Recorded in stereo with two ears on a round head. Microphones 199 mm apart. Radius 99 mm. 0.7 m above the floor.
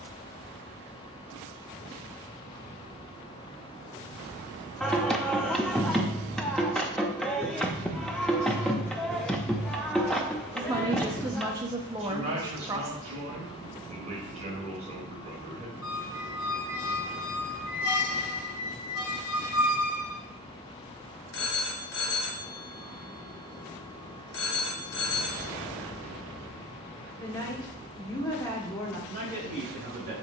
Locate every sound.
4.8 s singing: centre (ahead or behind), 0.6 m
10.5 s a woman speaking: 15° right (ahead or behind), 0.7 m
12.0 s a man speaking: 30° right (ahead or behind), 2.5 m
15.8 s a squeak: 70° left (ahead or behind), 1.4 m
21.3 s a phone ringing: 65° left (ahead or behind), 1.0 m
27.2 s a woman speaking: 15° left (ahead or behind), 2.5 m
29.1 s a man speaking: 40° right (ahead or behind), 3.5 m